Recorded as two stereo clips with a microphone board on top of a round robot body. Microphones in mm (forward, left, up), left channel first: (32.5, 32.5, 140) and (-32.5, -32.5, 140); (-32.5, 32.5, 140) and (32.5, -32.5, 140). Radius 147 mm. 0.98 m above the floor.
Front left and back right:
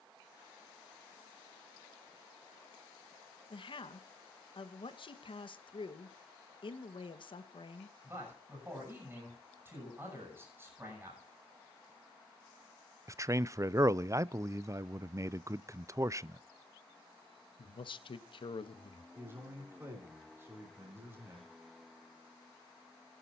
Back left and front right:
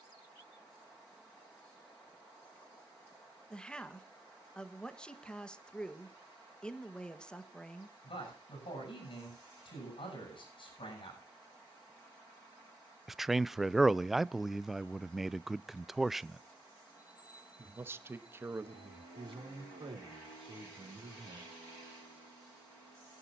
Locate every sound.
3.5 s a woman speaking: 55° left, 1.5 m
8.0 s a man speaking: 160° left, 10 m
13.1 s a man speaking: 130° right, 0.5 m
17.6 s a man speaking: 20° left, 1.1 m
19.1 s a man speaking: 70° right, 3 m